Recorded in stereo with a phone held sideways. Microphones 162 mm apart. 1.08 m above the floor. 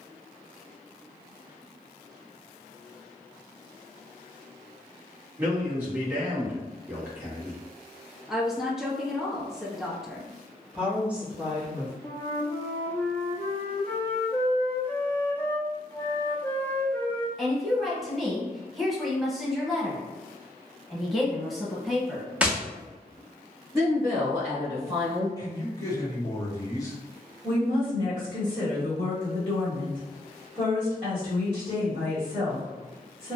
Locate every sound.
5.4 s a man speaking: 10° right (ahead or behind), 1.6 m
8.3 s a woman speaking: 5° right (ahead or behind), 0.9 m
10.7 s a woman speaking: 10° right (ahead or behind), 1.0 m
12.0 s a flute: 10° left (ahead or behind), 0.5 m
17.4 s a woman speaking: centre (ahead or behind), 0.9 m
22.4 s tapping: 5° right (ahead or behind), 0.6 m
23.7 s a woman speaking: 20° right (ahead or behind), 0.7 m
25.4 s a man speaking: 20° left (ahead or behind), 0.9 m
27.4 s a woman speaking: 30° right (ahead or behind), 1.9 m